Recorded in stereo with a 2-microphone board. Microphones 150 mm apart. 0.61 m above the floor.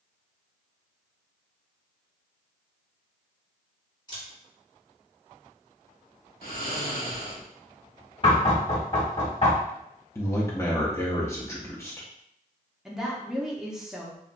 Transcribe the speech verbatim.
In like manner, air is introduced. And that really is so.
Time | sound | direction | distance
4.1 | a camera shutter | 30° left (ahead or behind) | 2.0 m
6.4 | snoring | 80° left | 1.0 m
8.2 | knocking | 40° left (ahead or behind) | 1.5 m
10.2 | a man speaking | 20° left (ahead or behind) | 0.6 m
12.8 | a woman speaking | 5° right (ahead or behind) | 0.7 m